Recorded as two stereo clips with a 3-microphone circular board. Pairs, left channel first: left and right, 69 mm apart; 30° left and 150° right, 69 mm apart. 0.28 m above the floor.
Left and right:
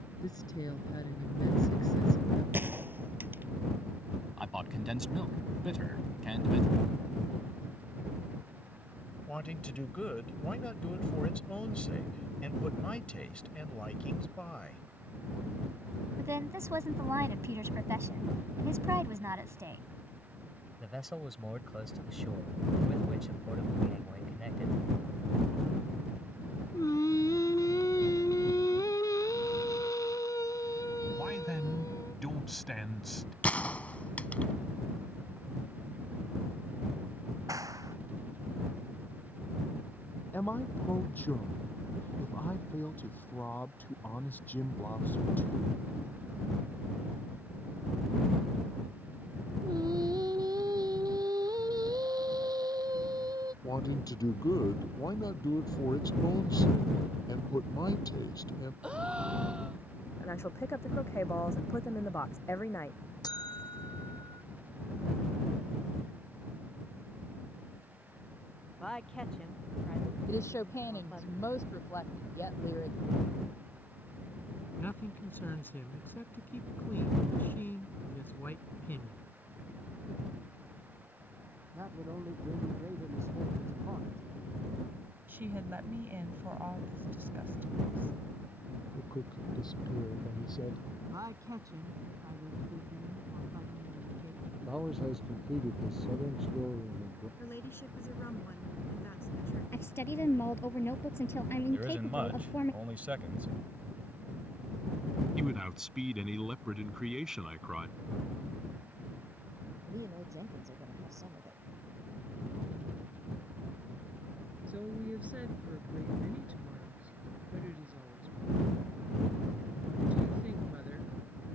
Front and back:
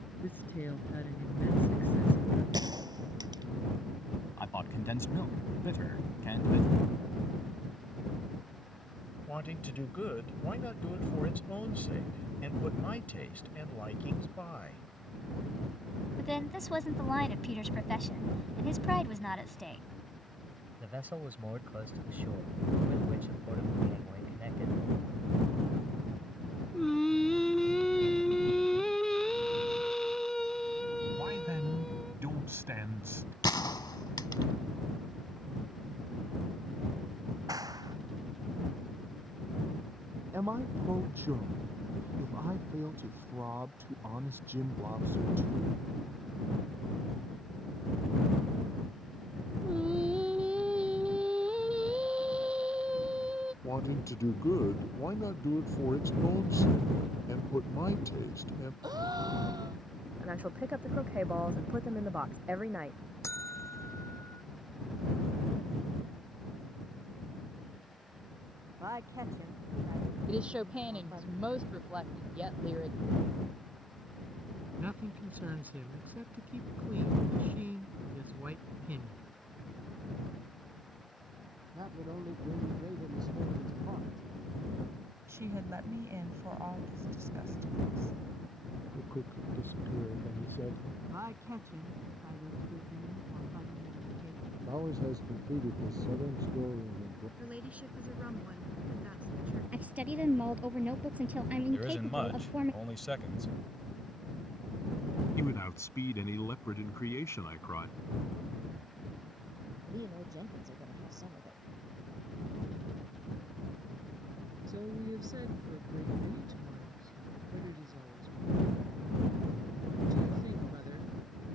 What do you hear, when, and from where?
0.2 s a woman speaking: 90° left
2.5 s a gunshot: 150° right
4.4 s a man speaking: 10° right
9.3 s a man speaking: 50° left
16.2 s a woman speaking: 55° right
20.8 s a man speaking: 170° right
26.7 s singing: 110° left
31.2 s a man speaking: 175° left
33.4 s a gunshot: 25° left
37.5 s a clap: 125° right
40.3 s a man speaking: 155° left
49.6 s singing: 75° right
53.6 s a man speaking: 70° left
58.8 s a gasp: 165° right
60.2 s a woman speaking: 140° left
63.2 s a buzzer: 75° left
68.8 s a woman speaking: 170° left
70.3 s a woman speaking: 135° left
74.8 s a man speaking: 145° left
81.7 s a man speaking: 140° right
85.3 s a woman speaking: 135° right
88.9 s a man speaking: 90° left
91.1 s a woman speaking: 110° right
94.7 s a man speaking: 175° right
97.4 s a woman speaking: 140° left
99.7 s a woman speaking: 140° left
101.7 s a man speaking: 55° right
105.3 s a man speaking: 10° right
109.8 s a woman speaking: 125° right
114.7 s a woman speaking: 160° right